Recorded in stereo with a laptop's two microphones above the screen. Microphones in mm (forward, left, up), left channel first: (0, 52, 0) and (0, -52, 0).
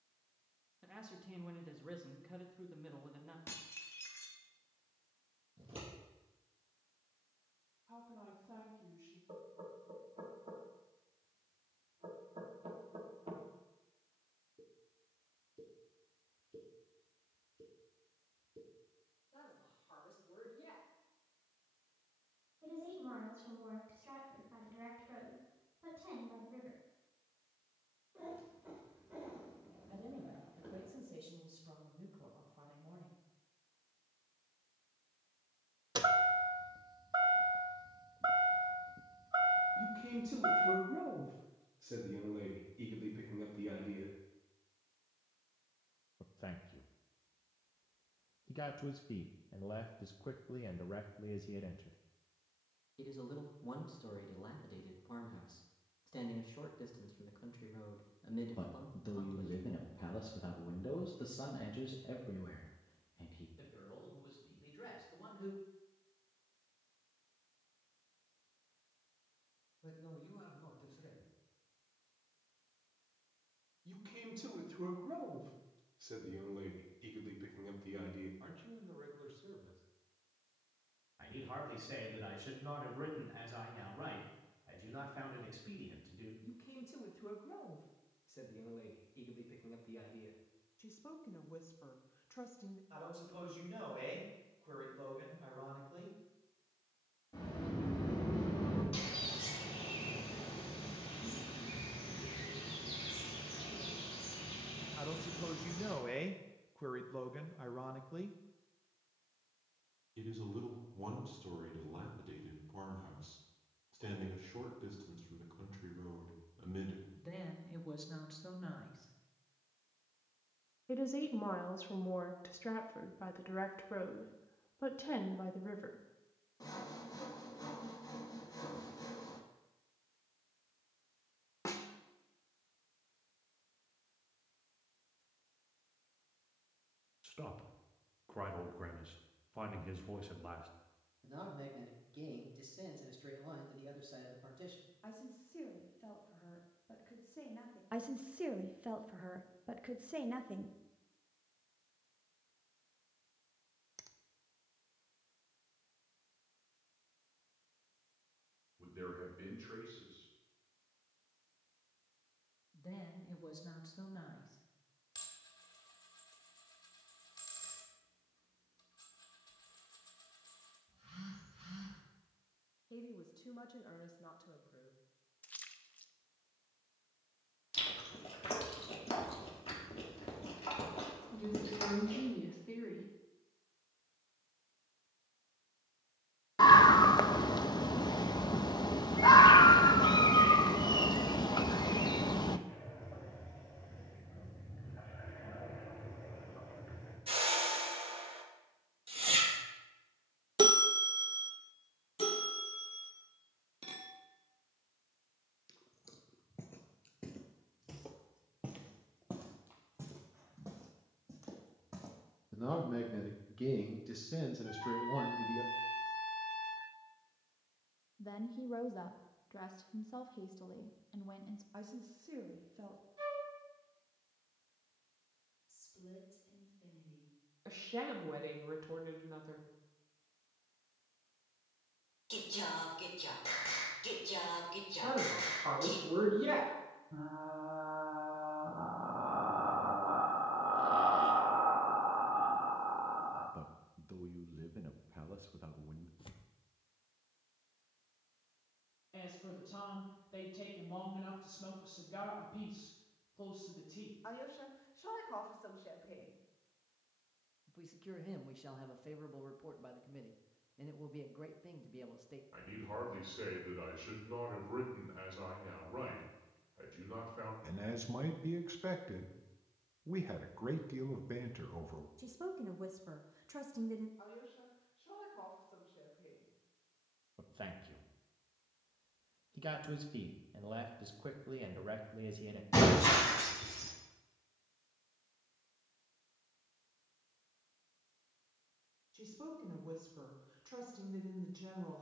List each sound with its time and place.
0.8 s a man speaking: 10° right (ahead or behind), 1.6 m
3.5 s dishes clattering: 25° left (ahead or behind), 0.8 m
5.6 s scissors: 60° right (ahead or behind), 5.5 m
7.9 s a woman speaking: 35° right (ahead or behind), 2 m
9.3 s knocking: 80° right, 1.6 m
14.6 s a pop: 50° right (ahead or behind), 4.5 m
19.3 s a woman speaking: 70° left (ahead or behind), 5 m
22.6 s a woman speaking: 30° right (ahead or behind), 3.5 m
28.1 s a cat meowing: 15° right (ahead or behind), 2 m
29.9 s a woman speaking: 70° right (ahead or behind), 5 m
36.0 s a chime: 40° right (ahead or behind), 0.6 m
39.8 s a man speaking: 35° right (ahead or behind), 1.8 m
46.2 s a man speaking: 40° left (ahead or behind), 0.5 m
53.0 s a man speaking: 45° left (ahead or behind), 1.3 m
58.6 s a man speaking: 45° left (ahead or behind), 1.1 m
63.6 s a man speaking: 40° left (ahead or behind), 3.5 m
69.8 s a man speaking: 65° left (ahead or behind), 3.5 m
73.8 s a man speaking: 50° right (ahead or behind), 2.5 m
78.4 s a man speaking: 85° right, 1.9 m
81.2 s a man speaking: 35° right (ahead or behind), 2.5 m
86.4 s a man speaking: 25° left (ahead or behind), 1.2 m
90.8 s a woman speaking: 25° left (ahead or behind), 1.4 m
92.9 s a man speaking: 75° right (ahead or behind), 5 m
97.3 s a sliding door: 40° left (ahead or behind), 3 m
98.9 s a bird: 70° left (ahead or behind), 3 m
105.0 s a man speaking: 5° left (ahead or behind), 0.6 m
110.2 s a man speaking: 80° right, 2.5 m
117.1 s a woman speaking: 5° left (ahead or behind), 1.2 m
120.9 s a woman speaking: 25° left (ahead or behind), 1.2 m
126.6 s sawing: 35° left (ahead or behind), 0.7 m
131.7 s a snare drum: 30° left (ahead or behind), 0.7 m
137.2 s a man speaking: 10° right (ahead or behind), 0.9 m
141.2 s a man speaking: 50° right (ahead or behind), 1.7 m
145.0 s a woman speaking: 20° left (ahead or behind), 1.5 m
147.9 s a woman speaking: 10° right (ahead or behind), 0.6 m
154.0 s a finger snap: 35° right (ahead or behind), 0.5 m
158.8 s a man speaking: 45° right (ahead or behind), 4 m
162.7 s a woman speaking: 40° left (ahead or behind), 1.6 m
165.2 s dishes clattering: 40° left (ahead or behind), 1.9 m
170.9 s a phone buzzing: 85° right, 3.5 m
172.9 s a woman speaking: 40° left (ahead or behind), 1.0 m
175.4 s a splash: 15° left (ahead or behind), 0.5 m
177.7 s chewing: 70° left (ahead or behind), 1.6 m
181.3 s a woman speaking: 15° left (ahead or behind), 1.9 m
186.6 s a scream: 40° left (ahead or behind), 0.6 m
192.7 s breathing: 25° left (ahead or behind), 2.5 m
197.3 s a whoosh: 65° right (ahead or behind), 1.1 m
200.6 s a bell: 45° right (ahead or behind), 0.5 m
202.2 s a bell: 70° left (ahead or behind), 2.5 m
203.8 s a clink: 80° right, 1.3 m
205.7 s footsteps: 40° left (ahead or behind), 1.2 m; by 212.2 s 30° right (ahead or behind), 3 m
212.5 s a man speaking: centre (ahead or behind), 0.6 m
214.6 s a trumpet: 75° left (ahead or behind), 5.5 m
218.2 s a woman speaking: 40° left (ahead or behind), 0.9 m
221.7 s a woman speaking: 40° right (ahead or behind), 1.5 m
223.2 s a flute: 45° right (ahead or behind), 3 m
225.7 s a woman speaking: 75° left (ahead or behind), 4 m
227.7 s a woman speaking: 35° right (ahead or behind), 1.2 m
232.3 s singing: 75° left (ahead or behind), 2 m
235.0 s a woman speaking: 70° right (ahead or behind), 3 m
237.1 s frying: 60° right (ahead or behind), 1.8 m
243.5 s a man speaking: 25° right (ahead or behind), 0.6 m
246.2 s tearing paper: 55° left (ahead or behind), 0.5 m
249.1 s a woman speaking: 40° left (ahead or behind), 2.5 m
254.2 s a woman speaking: 30° left (ahead or behind), 2.0 m
257.7 s a man speaking: 5° right (ahead or behind), 0.6 m
262.5 s a man speaking: 50° right (ahead or behind), 3.5 m
267.6 s a man speaking: 25° right (ahead or behind), 0.8 m
272.2 s a woman speaking: 30° right (ahead or behind), 0.8 m
274.2 s a woman speaking: 80° left, 3 m
277.4 s a man speaking: 50° right (ahead or behind), 1.0 m
282.7 s breaking glass: 30° left (ahead or behind), 4.5 m
289.1 s a woman speaking: 45° right (ahead or behind), 2.5 m